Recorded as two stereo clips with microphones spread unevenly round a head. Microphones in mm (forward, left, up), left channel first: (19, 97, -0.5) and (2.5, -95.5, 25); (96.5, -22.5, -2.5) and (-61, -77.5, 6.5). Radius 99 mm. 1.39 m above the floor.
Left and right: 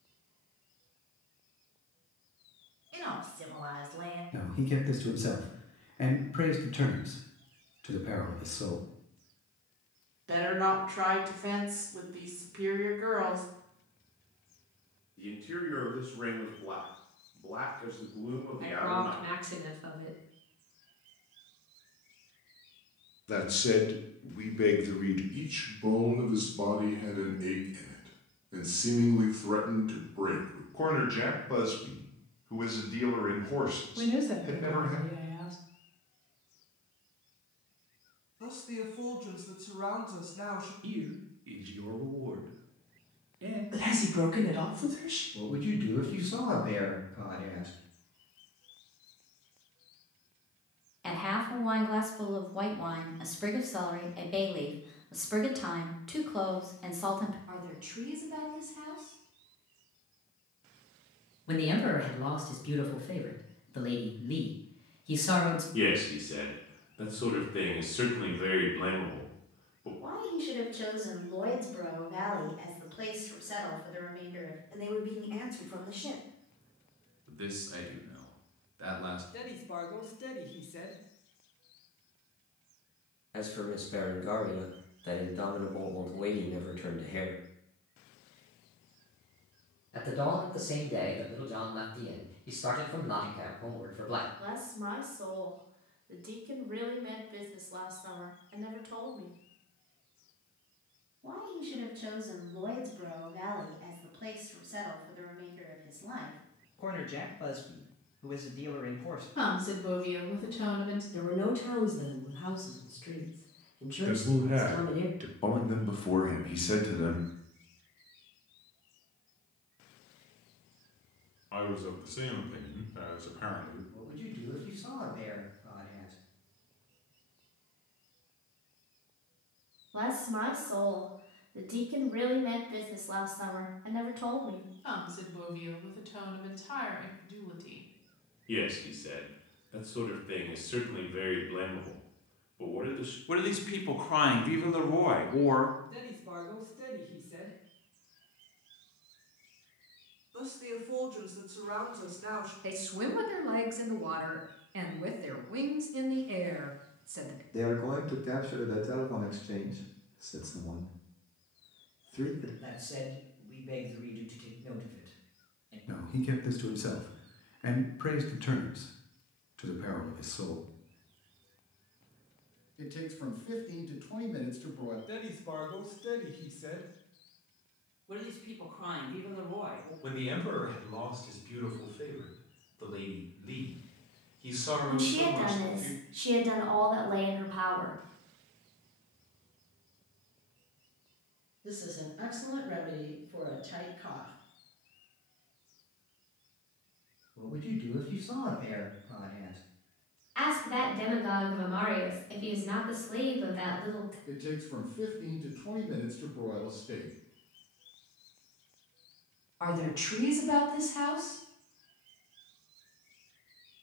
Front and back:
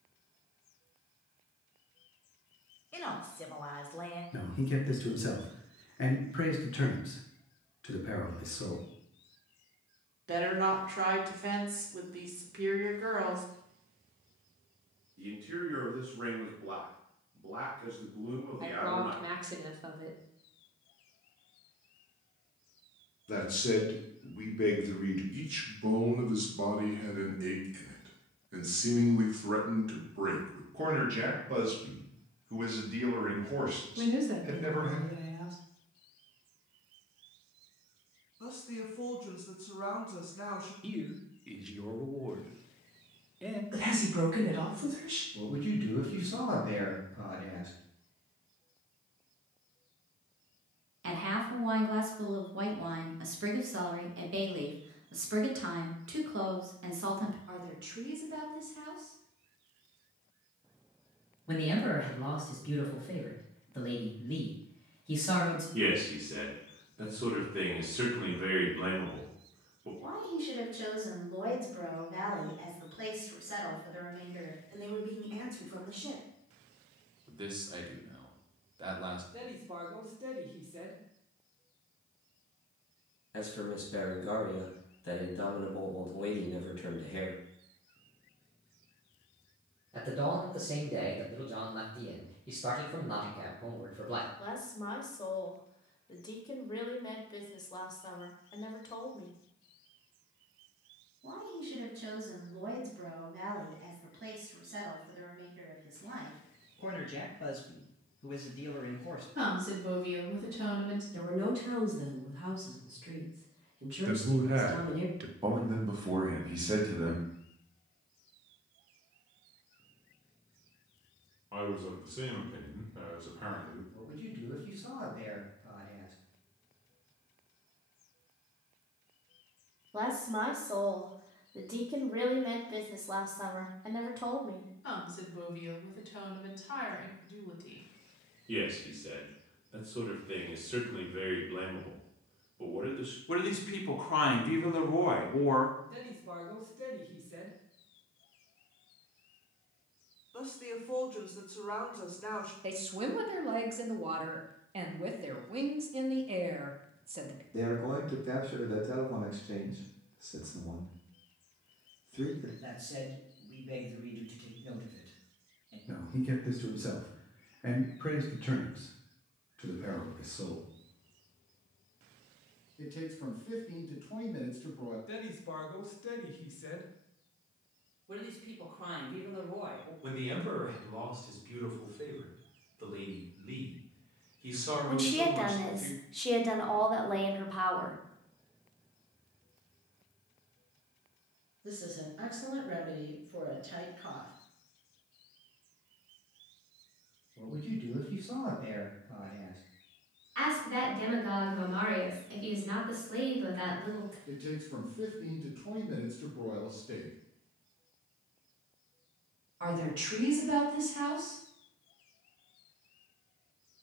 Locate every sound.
2.9 s a woman speaking: 60° right, 0.9 m
4.3 s a man speaking: 30° left, 0.8 m
10.3 s a woman speaking: 135° right, 0.9 m
15.2 s a man speaking: 160° left, 0.7 m
18.6 s a woman speaking: 95° right, 0.7 m
23.3 s a man speaking: 60° left, 0.6 m
25.3 s a man speaking: 160° right, 0.9 m
30.7 s a man speaking: 150° left, 0.7 m
34.0 s a woman speaking: 165° left, 0.6 m
38.4 s a woman speaking: 35° left, 1.0 m
40.8 s a man speaking: 75° right, 0.6 m
43.7 s a woman speaking: 165° right, 1.0 m
45.3 s a man speaking: 155° left, 1.6 m
51.0 s a woman speaking: 175° left, 0.6 m
57.5 s a woman speaking: 150° right, 1.3 m
61.5 s a man speaking: 95° left, 0.8 m
65.7 s a man speaking: 145° left, 0.8 m
70.0 s a woman speaking: 170° left, 1.7 m
74.7 s a woman speaking: straight behind, 1.9 m
77.3 s a man speaking: 100° right, 0.7 m
79.3 s a man speaking: 130° left, 0.6 m
83.3 s a man speaking: 40° left, 0.9 m
89.9 s a man speaking: 130° left, 0.9 m
94.4 s a woman speaking: 50° right, 0.7 m
101.2 s a woman speaking: 140° right, 1.2 m
106.8 s a man speaking: 40° left, 0.9 m
109.3 s a woman speaking: 150° left, 1.6 m
111.1 s a woman speaking: 165° left, 1.2 m
114.0 s a man speaking: 150° right, 0.5 m
115.4 s a man speaking: 135° left, 0.5 m
121.5 s a man speaking: 130° left, 0.7 m
123.9 s a man speaking: 150° left, 1.6 m
129.9 s a woman speaking: 85° right, 0.6 m
134.8 s a woman speaking: 30° left, 0.9 m
138.5 s a man speaking: 140° left, 0.9 m
143.3 s a woman speaking: 50° left, 0.5 m
145.9 s a man speaking: 165° right, 1.1 m
150.3 s a woman speaking: 65° right, 0.8 m
152.6 s a woman speaking: 110° right, 0.5 m
157.5 s a man speaking: 145° left, 1.5 m
162.6 s a man speaking: 165° left, 1.1 m
165.9 s a man speaking: 105° left, 0.6 m
172.8 s a man speaking: 75° left, 0.8 m
175.1 s a man speaking: 15° left, 0.7 m
178.1 s a woman speaking: 160° right, 1.2 m
180.0 s a man speaking: 155° left, 1.2 m
184.9 s a woman speaking: 70° right, 0.7 m
191.6 s a woman speaking: 150° right, 1.3 m
197.4 s a man speaking: 100° left, 0.7 m
200.3 s a woman speaking: 170° left, 1.6 m
204.3 s a man speaking: 155° left, 1.7 m
209.6 s a woman speaking: 160° left, 1.6 m